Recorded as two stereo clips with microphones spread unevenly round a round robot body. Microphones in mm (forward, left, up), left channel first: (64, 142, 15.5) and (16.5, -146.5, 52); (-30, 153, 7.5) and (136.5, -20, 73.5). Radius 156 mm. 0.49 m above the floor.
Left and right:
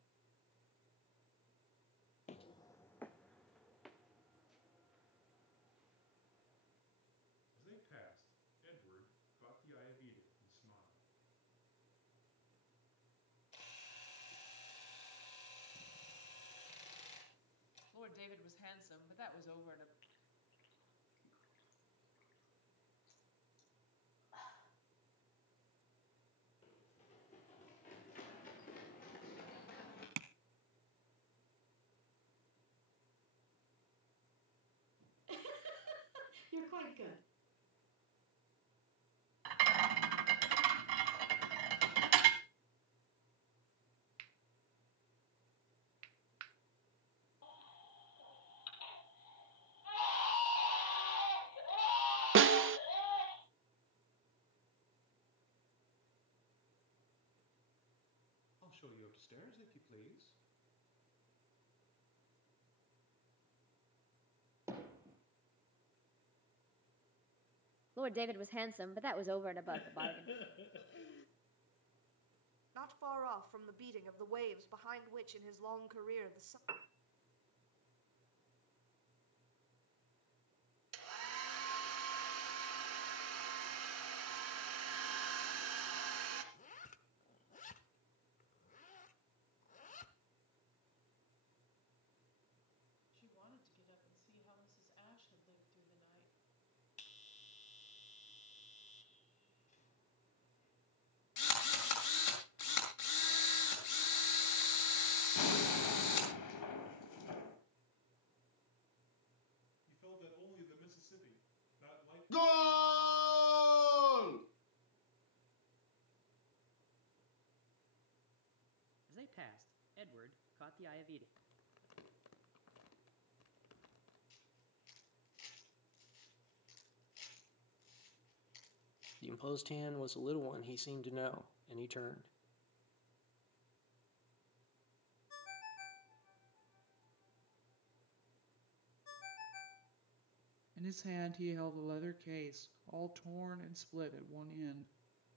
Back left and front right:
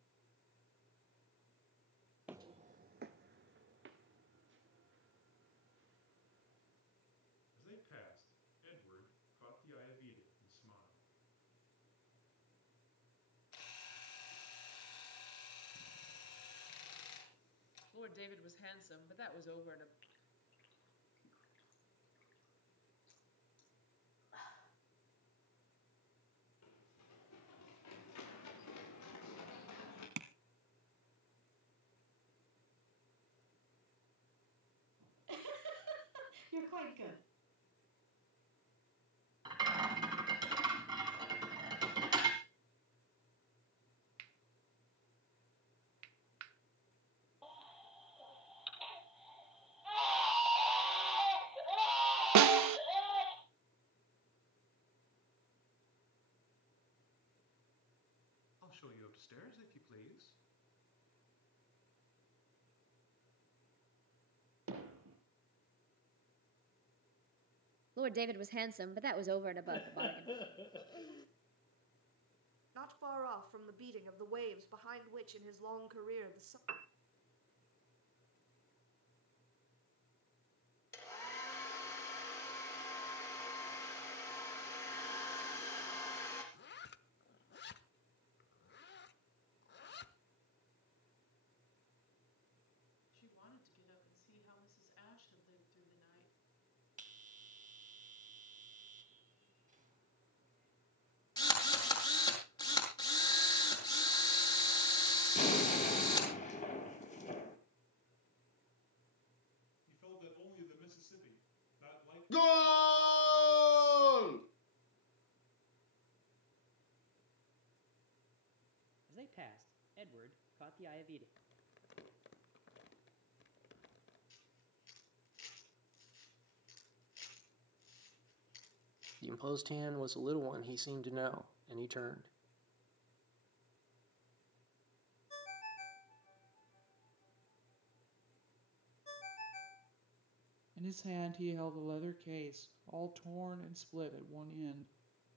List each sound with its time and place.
2.3 s footsteps: 15° left, 0.6 m; by 6.8 s 15° right, 6 m
7.6 s a man speaking: 135° left, 8 m
13.5 s a camera shutter: 150° left, 5.5 m
17.9 s a woman speaking: 105° left, 3 m
20.0 s a gasp: 95° left, 9 m
26.6 s running footsteps: 155° left, 9 m; by 30.1 s 145° left, 10 m
30.2 s tapping: 80° right, 1.4 m
35.0 s a giggle: 55° right, 8.5 m
39.5 s a rattle: 125° right, 1.5 m
44.2 s cutlery clinking: 70° right, 0.7 m
47.4 s a baby crying: 40° left, 6 m
52.4 s a snare drum: 50° right, 0.8 m
58.6 s a man speaking: 150° left, 5 m
64.7 s hammering: 20° right, 4.5 m
68.0 s a woman speaking: 5° right, 0.7 m
69.7 s laughter: 85° left, 1.3 m
72.8 s a woman speaking: 90° right, 2.0 m
76.7 s a piano: 20° right, 1.1 m
80.9 s a hair dryer: 145° right, 2.5 m
86.5 s a zipper: 135° left, 0.9 m
93.1 s a woman speaking: 155° left, 4.5 m
97.0 s a bell: 15° left, 2.5 m
101.4 s a drill: 60° left, 7.5 m
105.3 s an explosion: 80° left, 3.5 m
109.9 s a man speaking: 130° left, 9.5 m
112.3 s a shout: 110° left, 1.8 m
119.1 s a man speaking: 115° right, 0.9 m
121.4 s crumpling: 110° left, 2 m
124.3 s a camera shutter: 100° left, 9 m
129.2 s a man speaking: 35° left, 1.1 m
135.3 s a ringtone: 85° left, 1.4 m
140.8 s a woman speaking: 120° right, 1.0 m